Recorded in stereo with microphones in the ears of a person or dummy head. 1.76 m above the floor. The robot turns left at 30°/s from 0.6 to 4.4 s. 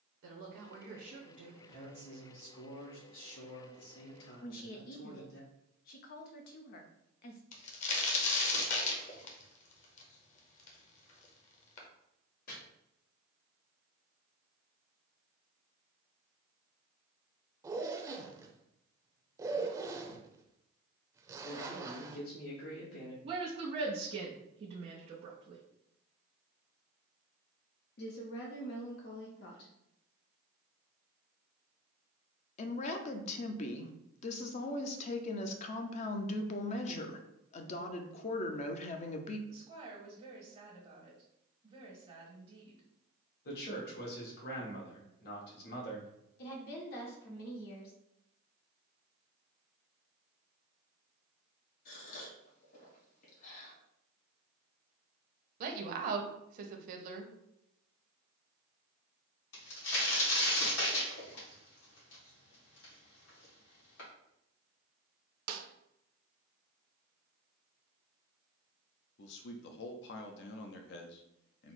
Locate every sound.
0.2 s a man speaking: 60° right (ahead or behind), 0.9 m; by 1.5 s 40° right (ahead or behind), 0.9 m
1.6 s a man speaking: 160° left, 1.7 m; by 5.4 s 75° left, 1.7 m
4.4 s a woman speaking: 65° left (ahead or behind), 0.6 m
7.5 s a crack: 50° left (ahead or behind), 1.0 m
12.5 s chopping: 60° left (ahead or behind), 2 m
17.6 s a zipper: 20° right (ahead or behind), 0.5 m
21.4 s a man speaking: 70° left (ahead or behind), 1.0 m
23.2 s a woman speaking: 35° right (ahead or behind), 0.7 m
28.0 s a woman speaking: 70° left (ahead or behind), 0.7 m
32.6 s a woman speaking: 45° left (ahead or behind), 0.6 m
39.5 s a woman speaking: 30° right (ahead or behind), 1.4 m
43.5 s a man speaking: 65° left (ahead or behind), 1.4 m
46.4 s a woman speaking: 65° left (ahead or behind), 1.3 m
51.9 s a gasp: 50° left (ahead or behind), 2 m
55.6 s a woman speaking: 55° right (ahead or behind), 0.8 m
59.5 s a crack: 85° left, 1.9 m
65.5 s a snare drum: 55° right (ahead or behind), 0.5 m
69.2 s a man speaking: 70° left (ahead or behind), 0.5 m